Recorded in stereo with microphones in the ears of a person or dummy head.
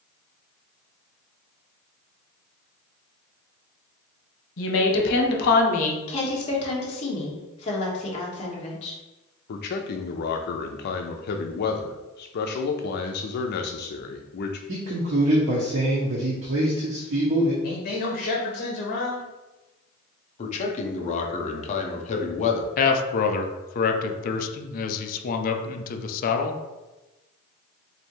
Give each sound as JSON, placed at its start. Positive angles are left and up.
{"t": 4.6, "sound": "a woman speaking", "side_deg": 75, "distance_m": 1.2}
{"t": 6.1, "sound": "a woman speaking", "side_deg": 35, "distance_m": 1.4}
{"t": 9.5, "sound": "a man speaking", "side_deg": 55, "distance_m": 0.5}
{"t": 14.7, "sound": "a man speaking", "side_deg": -40, "distance_m": 0.8}
{"t": 17.6, "sound": "a man speaking", "side_deg": 45, "distance_m": 0.7}
{"t": 20.4, "sound": "a man speaking", "side_deg": 40, "distance_m": 0.8}
{"t": 22.8, "sound": "a man speaking", "side_deg": 45, "distance_m": 0.6}